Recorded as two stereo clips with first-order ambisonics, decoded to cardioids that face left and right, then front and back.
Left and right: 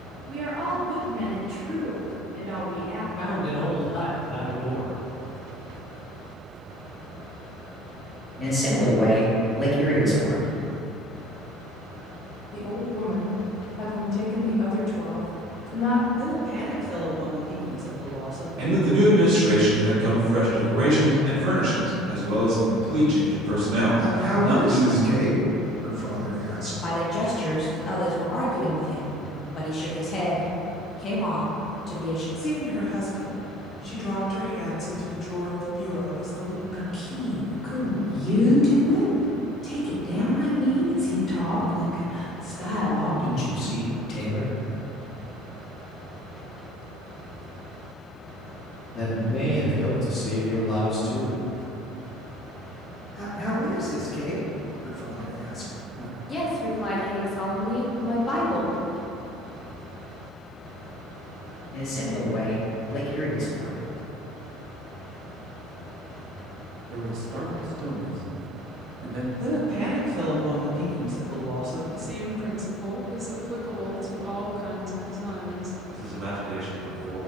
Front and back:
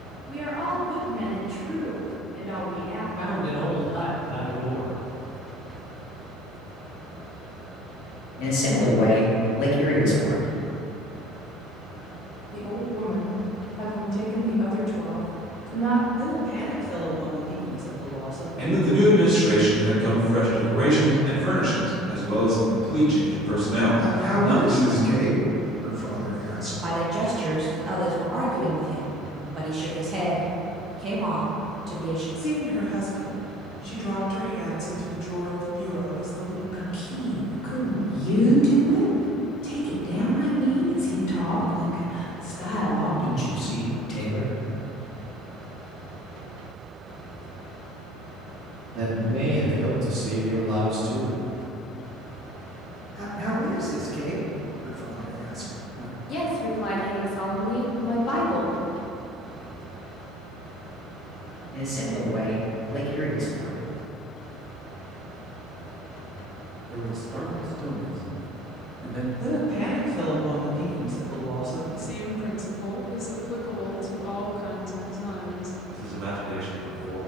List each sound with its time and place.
0.3 s a woman speaking: 110° right, 0.8 m; by 3.1 s 115° right, 2 m
3.2 s a man speaking: 50° left, 1.2 m
8.4 s a man speaking: 5° left, 1.0 m
12.5 s a woman speaking: 55° left, 1.5 m
16.2 s a woman speaking: 40° right, 0.8 m
18.6 s a man speaking: 105° right, 1.5 m
24.0 s a man speaking: 85° right, 1.3 m
26.8 s a woman speaking: 125° left, 0.5 m
32.4 s a woman speaking: 35° left, 1.7 m
36.7 s a woman speaking: 30° left, 1.1 m
43.2 s a man speaking: 50° left, 0.9 m
49.0 s a man speaking: 140° left, 0.8 m
53.1 s a man speaking: 110° left, 0.8 m
56.3 s a woman speaking: 30° left, 0.7 m
61.7 s a man speaking: 90° left, 1.1 m
66.9 s a man speaking: 110° right, 0.7 m
69.4 s a woman speaking: 105° right, 2.0 m
71.9 s a woman speaking: 25° right, 0.6 m
75.9 s a man speaking: 140° right, 0.7 m